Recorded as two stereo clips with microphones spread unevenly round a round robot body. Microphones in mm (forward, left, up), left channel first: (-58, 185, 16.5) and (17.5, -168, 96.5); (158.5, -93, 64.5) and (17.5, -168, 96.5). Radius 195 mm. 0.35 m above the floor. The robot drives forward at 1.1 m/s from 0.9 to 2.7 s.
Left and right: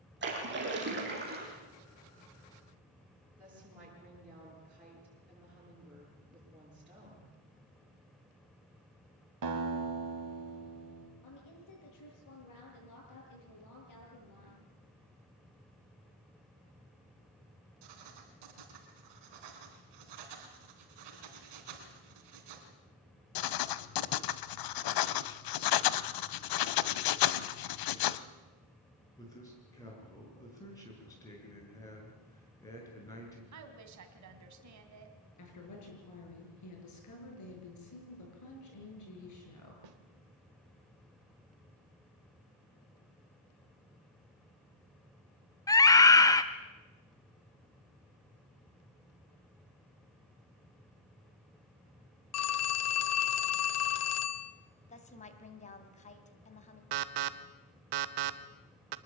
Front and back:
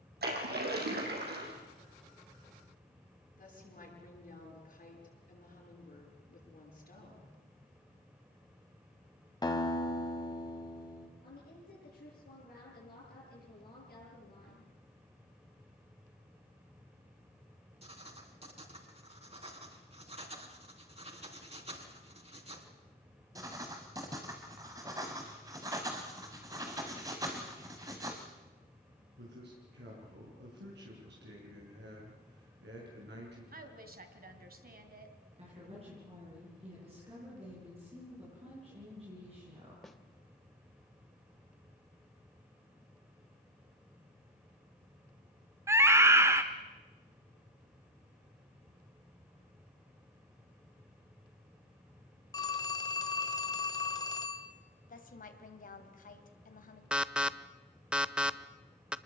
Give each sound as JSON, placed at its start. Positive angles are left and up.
{"t": 0.2, "sound": "a splash", "azimuth_deg": -140, "distance_m": 4.5}
{"t": 3.4, "sound": "a woman speaking", "azimuth_deg": 10, "distance_m": 8.0}
{"t": 9.4, "sound": "a guitar", "azimuth_deg": -35, "distance_m": 2.5}
{"t": 11.2, "sound": "a woman speaking", "azimuth_deg": 65, "distance_m": 8.0}
{"t": 17.8, "sound": "writing", "azimuth_deg": -100, "distance_m": 3.5}
{"t": 23.4, "sound": "writing", "azimuth_deg": 130, "distance_m": 0.8}
{"t": 29.2, "sound": "a man speaking", "azimuth_deg": 180, "distance_m": 6.5}
{"t": 33.5, "sound": "a woman speaking", "azimuth_deg": -125, "distance_m": 3.0}
{"t": 35.4, "sound": "a woman speaking", "azimuth_deg": 140, "distance_m": 7.0}
{"t": 39.8, "sound": "a snare drum", "azimuth_deg": -55, "distance_m": 1.7}
{"t": 45.7, "sound": "a scream", "azimuth_deg": 130, "distance_m": 0.8}
{"t": 52.3, "sound": "a phone ringing", "azimuth_deg": 80, "distance_m": 0.9}
{"t": 54.9, "sound": "a woman speaking", "azimuth_deg": 40, "distance_m": 2.5}
{"t": 56.9, "sound": "an alarm", "azimuth_deg": -60, "distance_m": 1.0}